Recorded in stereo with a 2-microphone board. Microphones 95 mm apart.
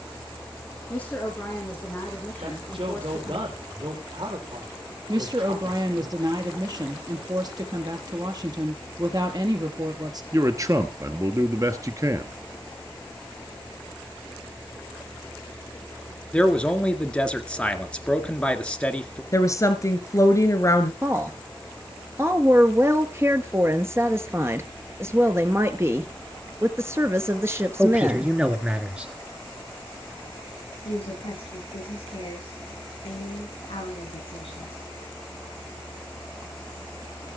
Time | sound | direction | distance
0.9 | a woman speaking | 15° left (ahead or behind) | 5.5 m
2.4 | a man speaking | 70° right (ahead or behind) | 4 m
5.1 | a woman speaking | 45° right (ahead or behind) | 3 m
10.3 | a man speaking | 35° right (ahead or behind) | 1.4 m
16.3 | a man speaking | 10° left (ahead or behind) | 1.9 m
19.3 | a woman speaking | 35° left (ahead or behind) | 1.3 m
21.0 | a woman speaking | 25° right (ahead or behind) | 1.4 m
27.8 | a man speaking | 10° right (ahead or behind) | 1.9 m
30.9 | a woman speaking | 70° left (ahead or behind) | 8.5 m